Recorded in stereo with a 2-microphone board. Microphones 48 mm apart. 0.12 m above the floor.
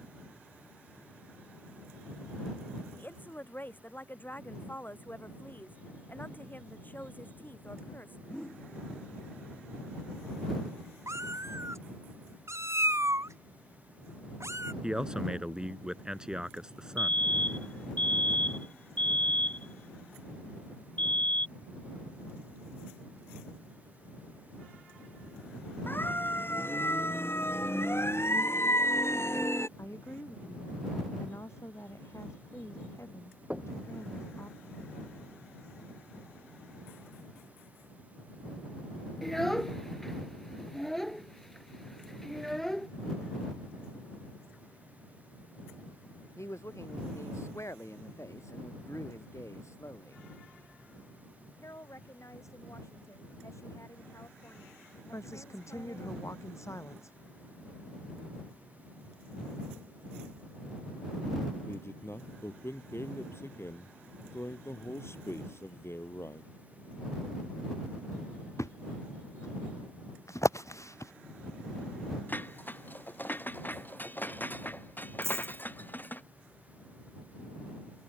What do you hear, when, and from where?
3.0 s a woman speaking: 40° left (ahead or behind)
8.3 s a whoosh: 15° left (ahead or behind)
11.1 s a cat meowing: 70° right (ahead or behind)
14.8 s a man speaking: 15° right (ahead or behind)
17.0 s a fire alarm: 30° left (ahead or behind)
25.9 s a siren: 40° left (ahead or behind); by 29.7 s 60° left (ahead or behind)
29.8 s a woman speaking: 65° left (ahead or behind)
33.5 s knocking: 20° right (ahead or behind)
39.2 s a child speaking: 5° left (ahead or behind)
46.4 s a man speaking: 75° left (ahead or behind)
51.6 s a woman speaking: 80° left
55.1 s a woman speaking: 75° left (ahead or behind)
61.7 s a man speaking: 60° left (ahead or behind)
68.6 s a thud: 85° left
72.3 s dishes clattering: 40° left (ahead or behind)
75.2 s a dropped coin: 60° right (ahead or behind)